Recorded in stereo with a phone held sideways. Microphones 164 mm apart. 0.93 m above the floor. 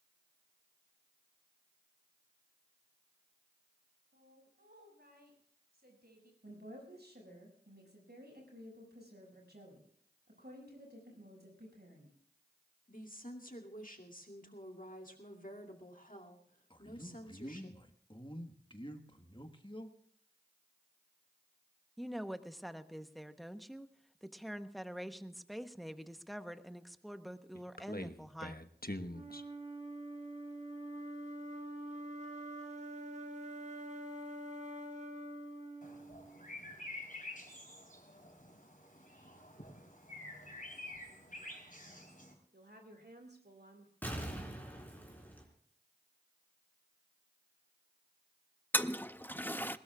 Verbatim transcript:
When boiled with sugar, it makes a very agreeable preserve or jelly, according to the different modes of preparing. These censored wishes seem to arise from a veritable hell. Are no you censorship. Really my own dear Pinocchio? You know what the setup is there, don't you? The Terran Federation Space Navy discovered and explored both Uller and Niflheim. Bad tunes.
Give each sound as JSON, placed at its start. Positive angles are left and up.
{"t": 4.1, "sound": "a woman speaking", "side_deg": -80, "distance_m": 5.5}
{"t": 6.4, "sound": "a woman speaking", "side_deg": -85, "distance_m": 7.0}
{"t": 12.9, "sound": "a woman speaking", "side_deg": 55, "distance_m": 2.5}
{"t": 16.7, "sound": "a man speaking", "side_deg": 30, "distance_m": 1.4}
{"t": 22.0, "sound": "a woman speaking", "side_deg": 0, "distance_m": 0.9}
{"t": 27.6, "sound": "a man speaking", "side_deg": 65, "distance_m": 1.2}
{"t": 29.1, "sound": "a flute", "side_deg": -45, "distance_m": 3.0}
{"t": 35.8, "sound": "a bird", "side_deg": 50, "distance_m": 4.0}
{"t": 42.5, "sound": "a woman speaking", "side_deg": -85, "distance_m": 2.5}
{"t": 44.0, "sound": "an explosion", "side_deg": 10, "distance_m": 4.5}
{"t": 48.7, "sound": "a toilet flushing", "side_deg": 10, "distance_m": 0.5}